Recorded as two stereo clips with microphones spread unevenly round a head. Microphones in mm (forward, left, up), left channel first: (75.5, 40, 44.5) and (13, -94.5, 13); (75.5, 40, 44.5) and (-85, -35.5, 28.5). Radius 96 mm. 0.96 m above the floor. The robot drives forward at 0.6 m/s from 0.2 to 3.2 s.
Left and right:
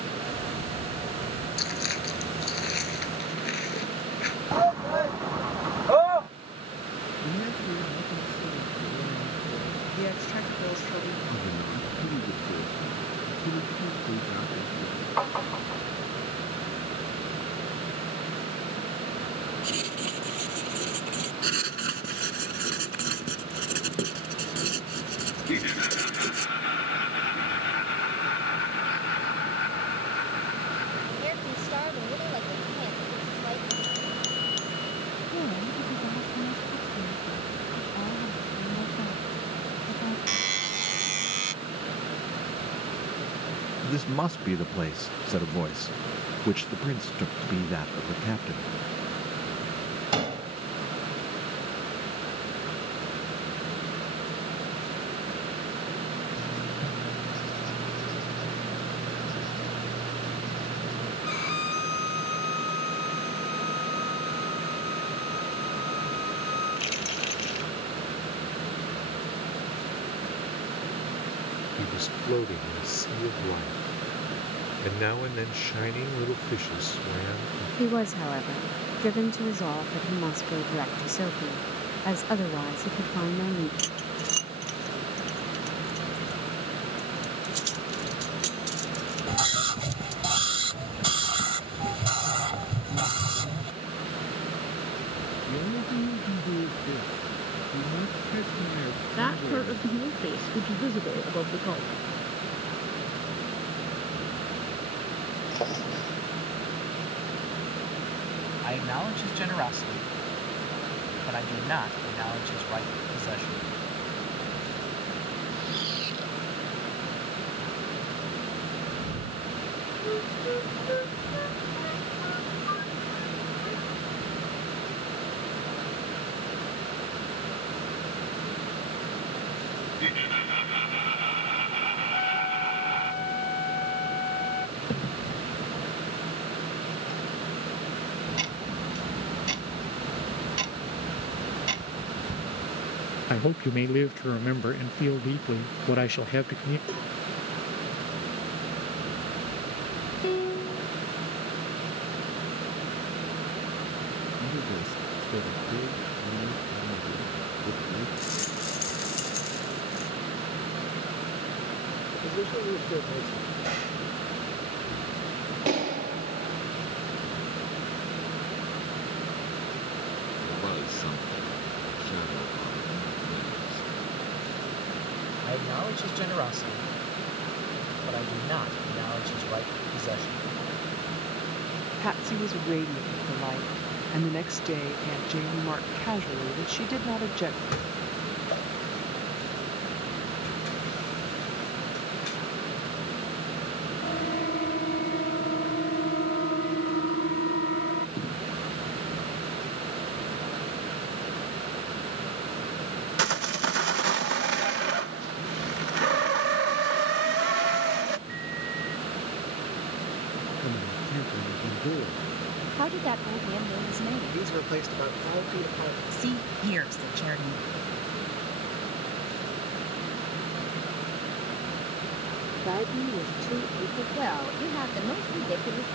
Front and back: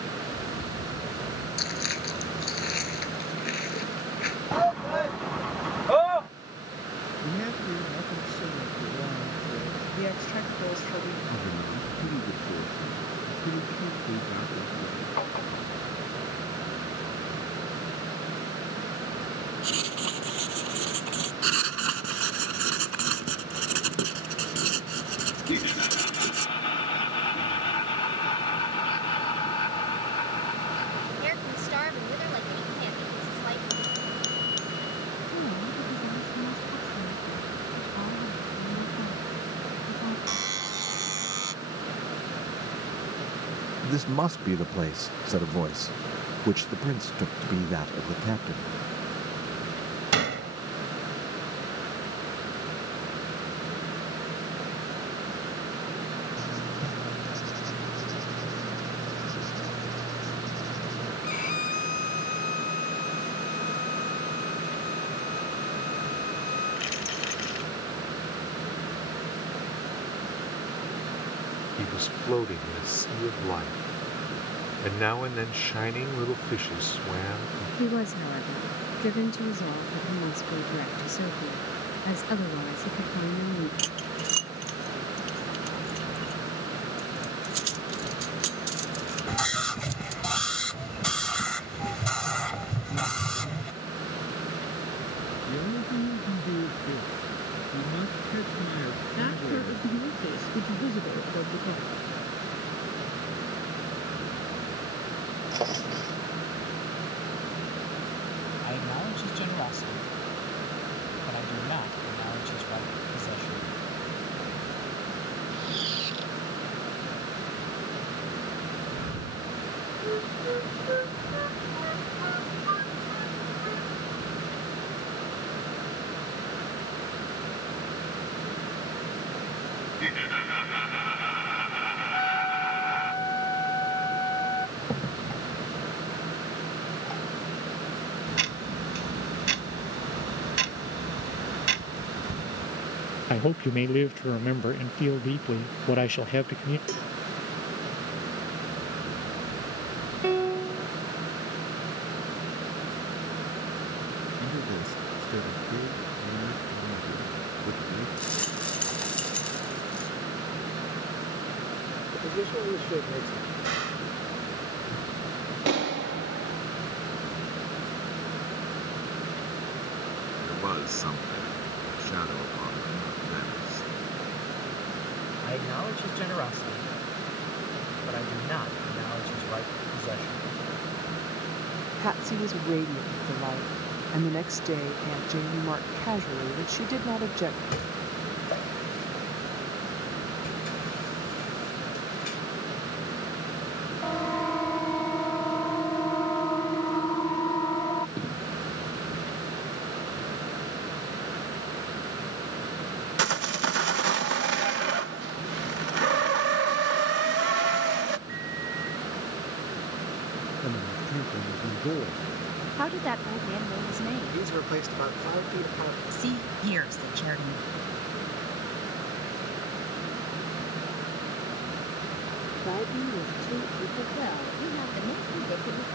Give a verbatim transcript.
The extract goes for the "This must be the place," said a voice, which the prince took to be that of the captain. He was floating in a sea of light, and now and then shining little fishes swam. He was, however, driven to resolve that he must go direct to Sophie, as otherwise he could find no need. The only thing we can do is this. We must catch Myers. That part of the whole face, which is visible above the collar. I acknowledge his generosity, but I do not acknowledge his right of possession. I hope you may live to remember and feel deeply what I shall have to communicate. Under this stood a big armored automobile with great... The position of the ship makes the... There was something. A shadow upon them, that is. I acknowledge his generosity, but I do not acknowledge his right of possession. Patsy was radiant with delight, and the next day Aunt Jane remarked casually that she did not object. How did that old man know his name? These were placed about five feet apart. See, here, said Charity. Barbie was too open. Well, you have the most ridiculous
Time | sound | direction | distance
1.6 | chewing | 60° left | ?
4.5 | a shout | 75° right | ?
7.2 | a man speaking | 115° left | ?
9.9 | a woman speaking | 70° left | ?
11.3 | a man speaking | 65° left | ?
15.2 | tapping | 25° right | ?
19.6 | writing | 160° right | ?
21.4 | writing | 160° right | ?
25.5 | laughter | 85° left | ?
31.2 | a woman speaking | straight behind | ?
33.7 | a bell | 95° left | ?
35.3 | a woman speaking | 35° left | ?
40.3 | a buzzer | 85° right | ?
43.8 | a man speaking | 170° left | ?
50.1 | a door slam | straight behind | ?
56.4 | writing | 135° left | ?
61.2 | a violin | 70° left | ?
66.8 | keys jangling | 20° left | ?
71.8 | a man speaking | 105° left | ?
77.8 | a woman speaking | 10° right | ?
83.8 | cutlery clinking | 140° right | ?
89.3 | a scream | 60° right | ?
95.5 | a man speaking | 55° left | ?
99.2 | a woman speaking | 15° right | ?
105.5 | a drawer | 135° left | ?
108.6 | a man speaking | 35° right | ?
115.5 | a squeak | 145° right | ?
120.0 | a flute | 140° left | ?
130.0 | laughter | 70° right | ?
132.1 | a trumpet | 90° left | ?
134.8 | a crack | 110° left | ?
138.3 | ticking | straight behind | ?
143.3 | a man speaking | 70° left | ?
146.9 | a cowbell | 165° left | ?
150.2 | a piano | 130° left | ?
154.4 | a man speaking | 145° right | ?
158.2 | a rattle | 110° left | ?
162.1 | a man speaking | 125° left | ?
163.6 | a gunshot | 165° right | ?
165.7 | a clap | 145° right | ?
170.4 | a man speaking | 130° left | ?
175.4 | a man speaking | 55° right | ?
182.0 | a woman speaking | 155° right | ?
187.7 | dishes clattering | 70° left | ?
194.0 | a siren | 110° left | ?
198.2 | an explosion | 110° left | ?
203.2 | sawing | 130° right | ?
208.3 | a microwave | 140° right | ?
210.6 | a man speaking | 100° left | ?
212.8 | a woman speaking | 70° right | ?
214.3 | a man speaking | 140° right | ?
216.1 | a woman speaking | 140° right | ?
222.5 | a woman speaking | 45° right | ?
224.2 | a woman speaking | 20° right | ?